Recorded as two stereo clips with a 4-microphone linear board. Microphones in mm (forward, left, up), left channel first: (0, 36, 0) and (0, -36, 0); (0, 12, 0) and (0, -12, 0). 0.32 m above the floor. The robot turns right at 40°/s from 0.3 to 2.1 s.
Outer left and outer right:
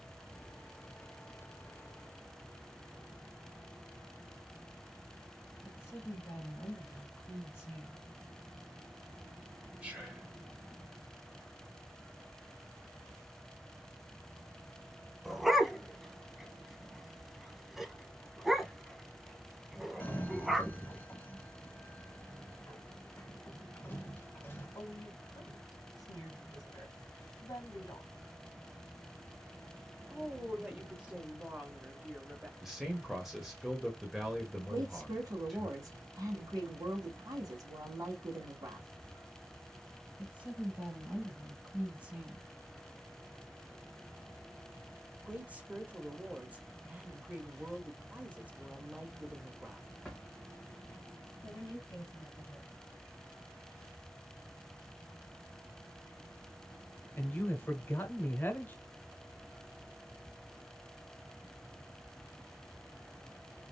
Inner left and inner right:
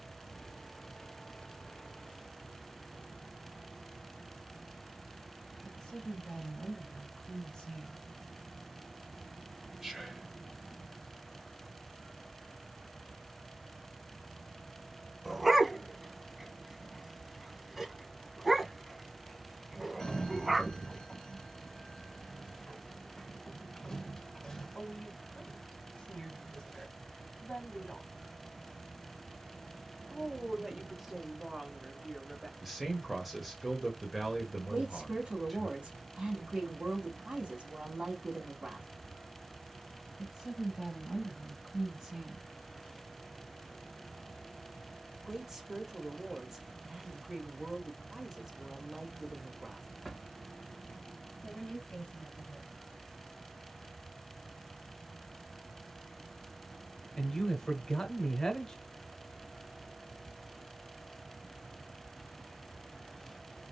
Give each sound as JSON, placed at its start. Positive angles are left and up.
{"t": 5.7, "sound": "a woman speaking", "side_deg": 30, "distance_m": 1.8}
{"t": 9.8, "sound": "whispering", "side_deg": -15, "distance_m": 1.3}
{"t": 15.2, "sound": "a dog barking", "side_deg": -5, "distance_m": 0.8}
{"t": 20.0, "sound": "a sliding door", "side_deg": 30, "distance_m": 1.0}
{"t": 24.8, "sound": "a woman speaking", "side_deg": 50, "distance_m": 2.0}
{"t": 30.1, "sound": "a woman speaking", "side_deg": -15, "distance_m": 1.1}
{"t": 32.6, "sound": "a man speaking", "side_deg": -5, "distance_m": 1.1}
{"t": 34.7, "sound": "a woman speaking", "side_deg": -50, "distance_m": 1.6}
{"t": 40.2, "sound": "a woman speaking", "side_deg": -20, "distance_m": 2.0}
{"t": 45.2, "sound": "a woman speaking", "side_deg": -20, "distance_m": 0.9}
{"t": 50.0, "sound": "a drawer", "side_deg": 10, "distance_m": 1.5}
{"t": 51.4, "sound": "a woman speaking", "side_deg": 55, "distance_m": 2.5}
{"t": 57.2, "sound": "a man speaking", "side_deg": 25, "distance_m": 1.0}